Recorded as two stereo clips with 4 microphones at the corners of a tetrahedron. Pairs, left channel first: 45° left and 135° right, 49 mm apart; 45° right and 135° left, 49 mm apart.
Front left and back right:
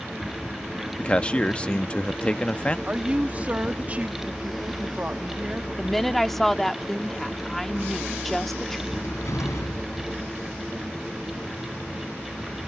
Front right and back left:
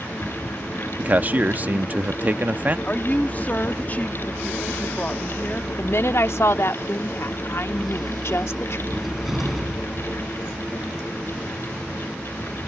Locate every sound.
1.0 s a man speaking: 105° left
2.9 s a woman speaking: 85° right
5.8 s a woman speaking: 40° right
8.9 s a cupboard door: 50° left